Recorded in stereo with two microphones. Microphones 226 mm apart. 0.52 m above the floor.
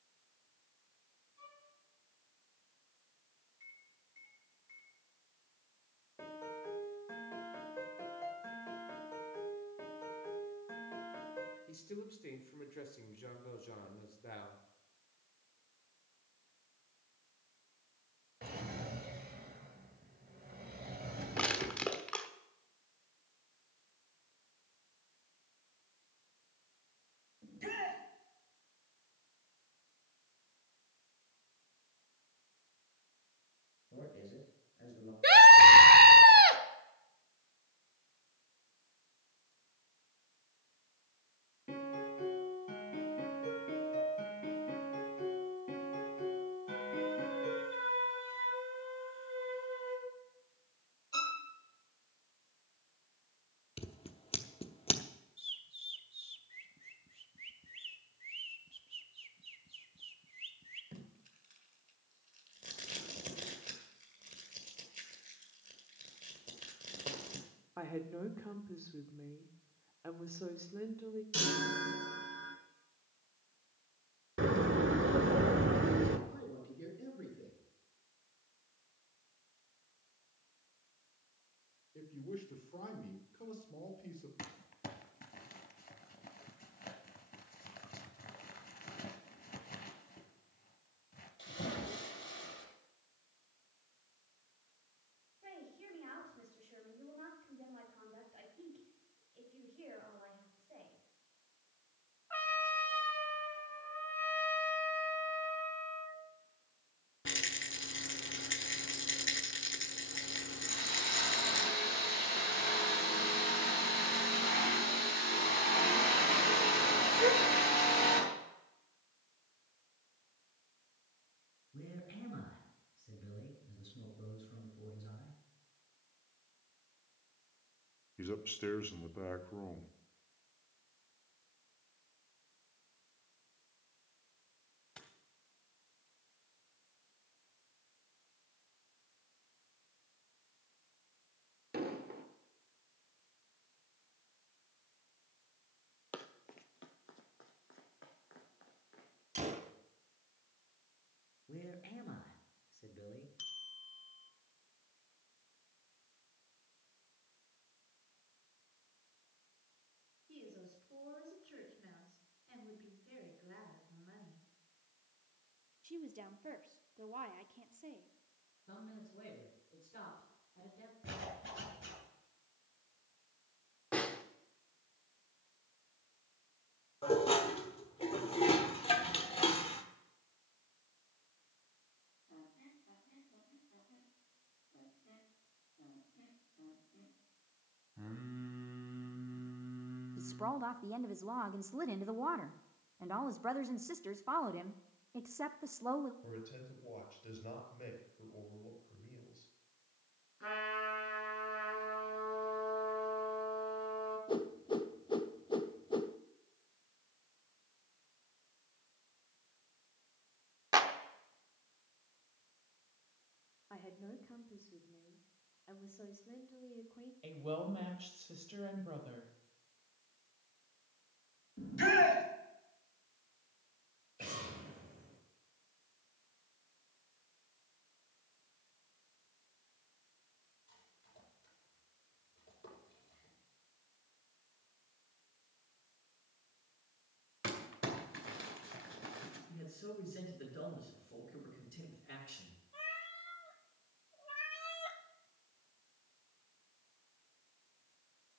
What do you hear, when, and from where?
1.4 s a violin: 65° left (ahead or behind), 6 m
3.6 s a microwave: 75° right (ahead or behind), 3.5 m
6.2 s a piano: 15° left (ahead or behind), 2 m
11.7 s a man speaking: 40° left (ahead or behind), 1.7 m
18.4 s a drawer: 40° right (ahead or behind), 1.2 m
21.4 s crushing: 5° left (ahead or behind), 1.1 m
27.4 s a shout: 45° right (ahead or behind), 3 m
33.9 s a man speaking: 55° left (ahead or behind), 3 m
35.2 s a scream: 45° right (ahead or behind), 0.9 m
41.7 s a piano: 35° left (ahead or behind), 3 m
46.7 s a flute: 65° right (ahead or behind), 5.5 m
51.1 s a violin: 15° left (ahead or behind), 2.0 m
53.8 s scissors: 25° left (ahead or behind), 0.7 m
55.4 s a bird: 25° right (ahead or behind), 0.7 m
60.9 s tape being pulled: 35° right (ahead or behind), 1.7 m
67.8 s a woman speaking: 10° right (ahead or behind), 1.3 m
71.3 s a chime: 80° right, 2.5 m
74.4 s a door slam: 60° right (ahead or behind), 1.2 m
76.3 s a man speaking: 55° left (ahead or behind), 5.5 m
82.0 s a man speaking: 35° left (ahead or behind), 1.9 m
84.4 s crumpling: 40° left (ahead or behind), 1.0 m
91.4 s a splash: 55° left (ahead or behind), 6.5 m
95.4 s a woman speaking: 30° right (ahead or behind), 4 m
102.3 s a trumpet: 10° left (ahead or behind), 1.6 m
107.2 s a rattle: 60° left (ahead or behind), 0.8 m
110.7 s sawing: 40° left (ahead or behind), 4 m
117.2 s a gasp: 45° right (ahead or behind), 1.5 m
121.7 s a man speaking: 55° left (ahead or behind), 6.5 m
128.2 s a man speaking: 10° left (ahead or behind), 0.8 m
135.0 s a dropped coin: 5° left (ahead or behind), 1.6 m
141.7 s an explosion: 45° right (ahead or behind), 1.2 m
146.1 s running footsteps: 5° left (ahead or behind), 0.9 m; by 149.2 s 55° left (ahead or behind), 4 m
149.3 s a gunshot: 30° right (ahead or behind), 0.7 m
151.5 s a man speaking: 45° left (ahead or behind), 1.4 m
153.4 s a bell: 65° left (ahead or behind), 0.8 m
160.3 s a woman speaking: 80° right, 5 m
165.8 s a woman speaking: 35° right (ahead or behind), 0.8 m
168.7 s a man speaking: 45° left (ahead or behind), 5 m
171.0 s a zipper: 60° right (ahead or behind), 3.5 m
173.9 s a snare drum: 5° left (ahead or behind), 0.9 m
177.0 s dishes clattering: 25° left (ahead or behind), 1.0 m
182.3 s a squeak: 55° left (ahead or behind), 6 m
188.0 s singing: 10° right (ahead or behind), 1.6 m
190.2 s a woman speaking: 10° right (ahead or behind), 0.6 m
196.2 s a man speaking: 35° left (ahead or behind), 3 m
200.4 s a trumpet: 80° left, 4.5 m
204.3 s a whoosh: 20° left (ahead or behind), 0.5 m
210.7 s a clap: 15° right (ahead or behind), 0.9 m
213.7 s a woman speaking: 10° left (ahead or behind), 1.4 m
217.2 s a woman speaking: 30° right (ahead or behind), 2.5 m
221.6 s a shout: 65° left (ahead or behind), 4 m
224.2 s an explosion: 35° right (ahead or behind), 2.5 m
230.7 s a rattle: 55° left (ahead or behind), 6 m
237.4 s crumpling: 60° right (ahead or behind), 2.5 m
239.5 s a man speaking: 60° left (ahead or behind), 6 m
242.7 s a cat meowing: 25° left (ahead or behind), 1.0 m